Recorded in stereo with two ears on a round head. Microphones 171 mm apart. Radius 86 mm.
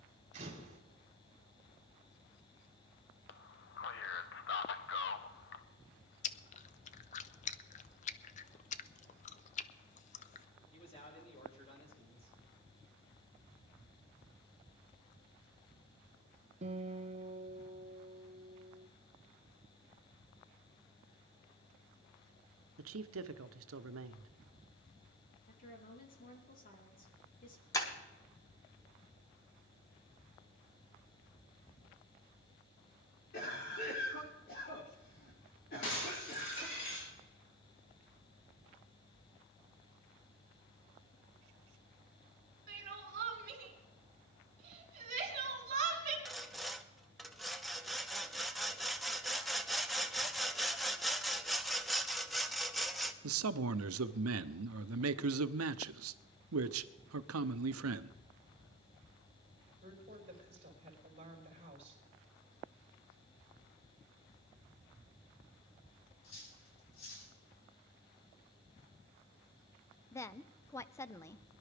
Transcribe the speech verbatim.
The chief difficulty still remained. After a moment's mournful silence, his... The suborners of men are the makers of matches, which are commonly friend. The report the pistol had alarmed the house. Then, quite suddenly,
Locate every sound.
0.3 s a camera shutter: 40° right (ahead or behind), 3.5 m
3.3 s a man speaking: 60° left (ahead or behind), 0.7 m
6.2 s chewing: 40° left (ahead or behind), 0.6 m
10.7 s a man speaking: 35° left (ahead or behind), 5.5 m
16.6 s a guitar: 35° right (ahead or behind), 0.8 m
22.8 s a man speaking: 80° right, 0.8 m
25.5 s a woman speaking: 50° left (ahead or behind), 3 m
27.7 s breaking glass: 20° left (ahead or behind), 1.8 m
33.3 s a cough: 55° left (ahead or behind), 6 m
35.8 s breaking glass: 65° left (ahead or behind), 9.5 m
42.7 s crying: 50° right (ahead or behind), 3 m
46.2 s sawing: centre (ahead or behind), 0.8 m
53.2 s a man speaking: 80° right, 0.7 m
59.8 s a woman speaking: 35° right (ahead or behind), 4.5 m
66.2 s cutlery clinking: 75° left (ahead or behind), 7.5 m
70.1 s a woman speaking: 15° left (ahead or behind), 0.6 m